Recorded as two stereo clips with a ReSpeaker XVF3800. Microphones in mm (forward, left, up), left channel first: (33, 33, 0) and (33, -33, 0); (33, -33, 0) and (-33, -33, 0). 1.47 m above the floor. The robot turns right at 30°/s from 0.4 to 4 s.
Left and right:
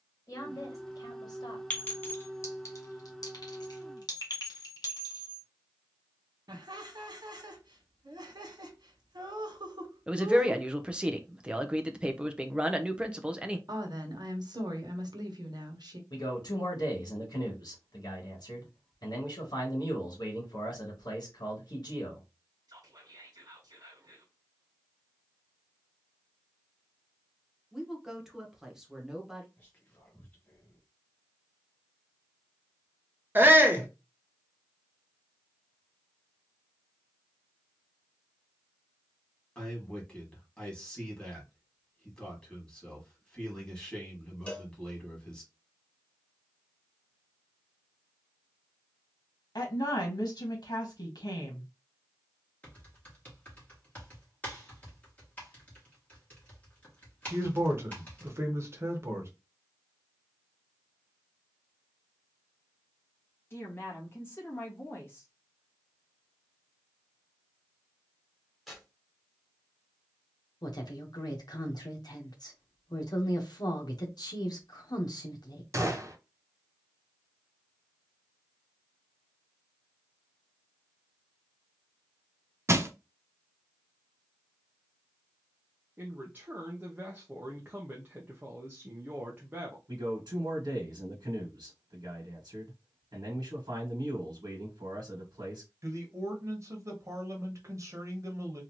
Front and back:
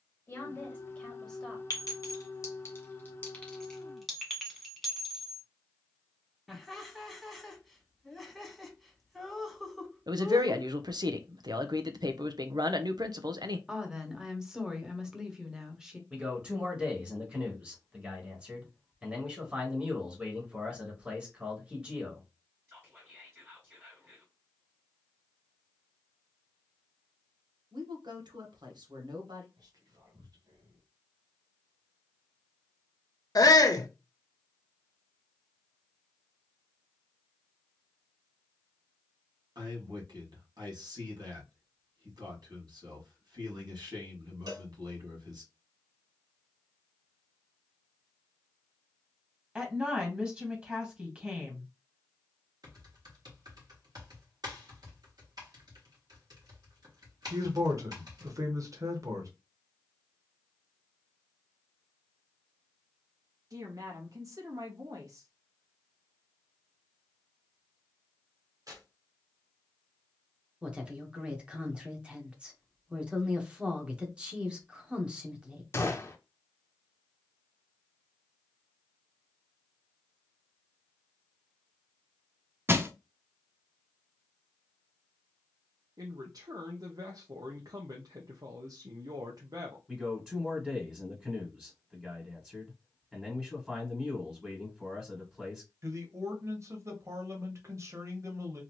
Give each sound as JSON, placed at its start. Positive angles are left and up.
{"t": 0.3, "sound": "a woman speaking", "azimuth_deg": 55, "distance_m": 2.5}
{"t": 1.7, "sound": "a clink", "azimuth_deg": 25, "distance_m": 1.7}
{"t": 6.5, "sound": "laughter", "azimuth_deg": -90, "distance_m": 1.5}
{"t": 10.1, "sound": "a man speaking", "azimuth_deg": -160, "distance_m": 0.7}
{"t": 13.7, "sound": "a woman speaking", "azimuth_deg": -100, "distance_m": 1.3}
{"t": 16.1, "sound": "a man speaking", "azimuth_deg": 110, "distance_m": 2.5}
{"t": 22.7, "sound": "whispering", "azimuth_deg": -115, "distance_m": 1.4}
{"t": 27.7, "sound": "a woman speaking", "azimuth_deg": -170, "distance_m": 1.4}
{"t": 29.6, "sound": "whispering", "azimuth_deg": 155, "distance_m": 1.3}
{"t": 33.4, "sound": "a shout", "azimuth_deg": -30, "distance_m": 0.8}
{"t": 39.5, "sound": "a man speaking", "azimuth_deg": 165, "distance_m": 2.5}
{"t": 44.5, "sound": "a cowbell", "azimuth_deg": 160, "distance_m": 2.5}
{"t": 49.5, "sound": "a woman speaking", "azimuth_deg": 105, "distance_m": 2.0}
{"t": 52.6, "sound": "typing on a keyboard", "azimuth_deg": 155, "distance_m": 2.0}
{"t": 57.3, "sound": "a man speaking", "azimuth_deg": -140, "distance_m": 1.3}
{"t": 63.5, "sound": "a woman speaking", "azimuth_deg": 145, "distance_m": 1.9}
{"t": 68.7, "sound": "tearing paper", "azimuth_deg": 180, "distance_m": 1.9}
{"t": 70.6, "sound": "a woman speaking", "azimuth_deg": 105, "distance_m": 1.3}
{"t": 75.7, "sound": "a gunshot", "azimuth_deg": -50, "distance_m": 0.9}
{"t": 82.7, "sound": "crushing", "azimuth_deg": -130, "distance_m": 0.6}
{"t": 86.0, "sound": "a man speaking", "azimuth_deg": -150, "distance_m": 0.8}
{"t": 89.9, "sound": "a man speaking", "azimuth_deg": -95, "distance_m": 1.6}
{"t": 95.8, "sound": "a man speaking", "azimuth_deg": -130, "distance_m": 1.4}